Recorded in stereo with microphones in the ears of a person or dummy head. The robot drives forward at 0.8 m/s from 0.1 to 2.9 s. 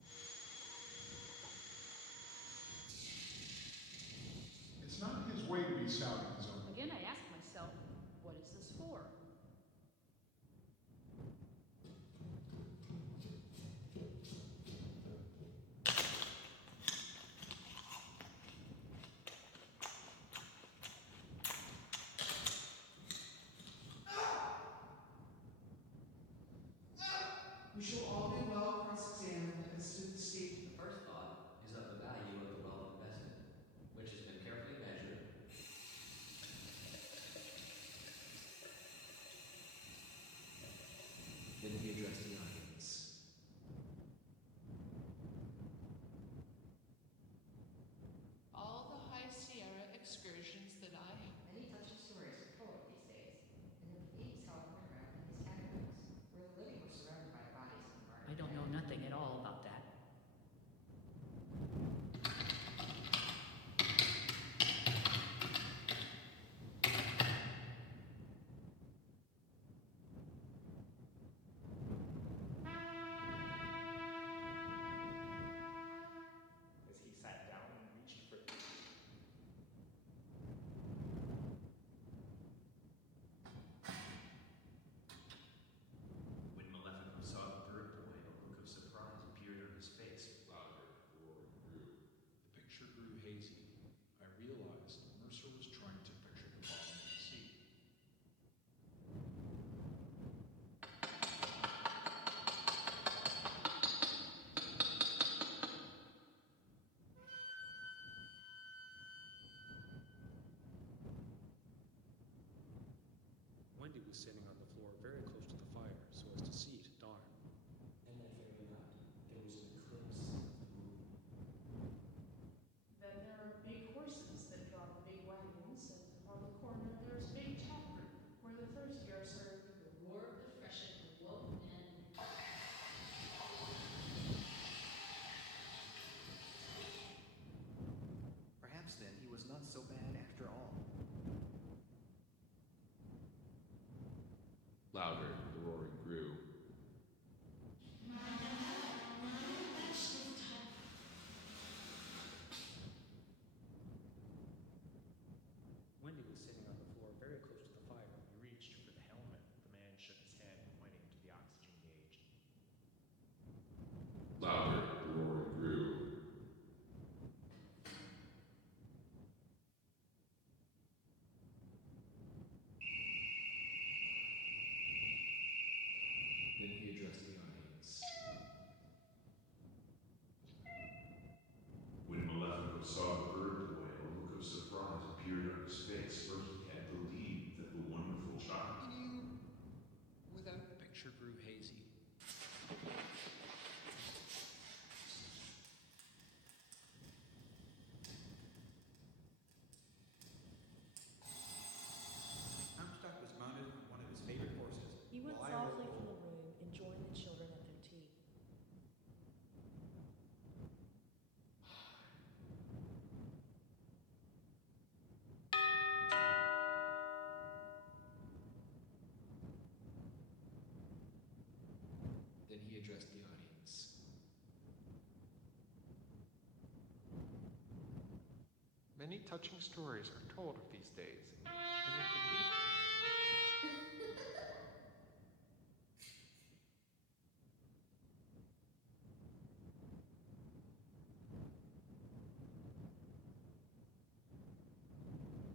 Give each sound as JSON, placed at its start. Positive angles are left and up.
{"t": 2.9, "sound": "frying", "side_deg": -50, "distance_m": 2.0}
{"t": 4.8, "sound": "a man speaking", "side_deg": 10, "distance_m": 2.0}
{"t": 6.7, "sound": "a woman speaking", "side_deg": -20, "distance_m": 0.8}
{"t": 11.8, "sound": "running footsteps", "side_deg": 55, "distance_m": 3.5}
{"t": 15.8, "sound": "chewing", "side_deg": 10, "distance_m": 0.8}
{"t": 22.2, "sound": "chewing", "side_deg": 40, "distance_m": 1.1}
{"t": 24.1, "sound": "a shout", "side_deg": 40, "distance_m": 2.5}
{"t": 27.7, "sound": "a woman speaking", "side_deg": 50, "distance_m": 3.0}
{"t": 30.6, "sound": "a man speaking", "side_deg": 30, "distance_m": 3.5}
{"t": 35.5, "sound": "a running tap", "side_deg": 20, "distance_m": 0.8}
{"t": 41.6, "sound": "a man speaking", "side_deg": -5, "distance_m": 1.3}
{"t": 48.5, "sound": "a woman speaking", "side_deg": 30, "distance_m": 1.3}
{"t": 51.4, "sound": "a man speaking", "side_deg": -5, "distance_m": 2.0}
{"t": 58.3, "sound": "a man speaking", "side_deg": 75, "distance_m": 1.1}
{"t": 62.1, "sound": "typing on a keyboard", "side_deg": 25, "distance_m": 1.1}
{"t": 72.6, "sound": "a trumpet", "side_deg": -5, "distance_m": 0.8}
{"t": 76.9, "sound": "a man speaking", "side_deg": 25, "distance_m": 1.5}
{"t": 78.5, "sound": "a cupboard door", "side_deg": 5, "distance_m": 2.0}
{"t": 83.5, "sound": "a cupboard door", "side_deg": -70, "distance_m": 0.8}
{"t": 86.5, "sound": "a man speaking", "side_deg": 85, "distance_m": 2.5}
{"t": 90.5, "sound": "a man speaking", "side_deg": 20, "distance_m": 3.0}
{"t": 92.4, "sound": "a man speaking", "side_deg": 55, "distance_m": 1.6}
{"t": 96.6, "sound": "dishes clattering", "side_deg": 15, "distance_m": 3.5}
{"t": 100.8, "sound": "hammering", "side_deg": -10, "distance_m": 1.0}
{"t": 107.2, "sound": "a flute", "side_deg": -50, "distance_m": 1.4}
{"t": 113.8, "sound": "a man speaking", "side_deg": -70, "distance_m": 0.5}
{"t": 118.0, "sound": "a man speaking", "side_deg": -45, "distance_m": 4.0}
{"t": 122.9, "sound": "a woman speaking", "side_deg": 25, "distance_m": 3.0}
{"t": 129.8, "sound": "a woman speaking", "side_deg": 65, "distance_m": 4.5}
{"t": 132.1, "sound": "a running tap", "side_deg": 30, "distance_m": 1.5}
{"t": 138.6, "sound": "a man speaking", "side_deg": -5, "distance_m": 0.8}
{"t": 144.9, "sound": "a man speaking", "side_deg": 15, "distance_m": 0.5}
{"t": 147.8, "sound": "a cupboard door", "side_deg": 65, "distance_m": 3.5}
{"t": 150.7, "sound": "breathing", "side_deg": 70, "distance_m": 4.0}
{"t": 152.5, "sound": "a snare drum", "side_deg": -5, "distance_m": 1.6}
{"t": 156.0, "sound": "a man speaking", "side_deg": 45, "distance_m": 0.7}
{"t": 158.3, "sound": "a man speaking", "side_deg": 5, "distance_m": 0.6}
{"t": 164.4, "sound": "a man speaking", "side_deg": -50, "distance_m": 2.5}
{"t": 167.5, "sound": "a drawer", "side_deg": 50, "distance_m": 2.5}
{"t": 172.8, "sound": "an alarm", "side_deg": -30, "distance_m": 2.0}
{"t": 176.6, "sound": "a man speaking", "side_deg": 55, "distance_m": 1.1}
{"t": 178.0, "sound": "a cat meowing", "side_deg": 0, "distance_m": 1.2}
{"t": 182.1, "sound": "a man speaking", "side_deg": 50, "distance_m": 2.0}
{"t": 188.8, "sound": "a woman speaking", "side_deg": 25, "distance_m": 1.1}
{"t": 190.7, "sound": "a man speaking", "side_deg": 55, "distance_m": 0.6}
{"t": 192.2, "sound": "a squeak", "side_deg": -30, "distance_m": 0.7}
{"t": 195.6, "sound": "frying", "side_deg": -35, "distance_m": 1.6}
{"t": 201.2, "sound": "an alarm clock", "side_deg": 15, "distance_m": 0.9}
{"t": 202.8, "sound": "a man speaking", "side_deg": -50, "distance_m": 0.9}
{"t": 205.1, "sound": "a woman speaking", "side_deg": -25, "distance_m": 0.5}
{"t": 211.6, "sound": "whispering", "side_deg": 30, "distance_m": 1.8}
{"t": 215.5, "sound": "a doorbell", "side_deg": 30, "distance_m": 0.5}
{"t": 222.5, "sound": "a man speaking", "side_deg": 55, "distance_m": 1.5}
{"t": 228.9, "sound": "a man speaking", "side_deg": -15, "distance_m": 0.5}
{"t": 231.4, "sound": "a trumpet", "side_deg": -35, "distance_m": 1.3}
{"t": 233.6, "sound": "a giggle", "side_deg": -25, "distance_m": 1.7}
{"t": 236.0, "sound": "keys jangling", "side_deg": -15, "distance_m": 3.5}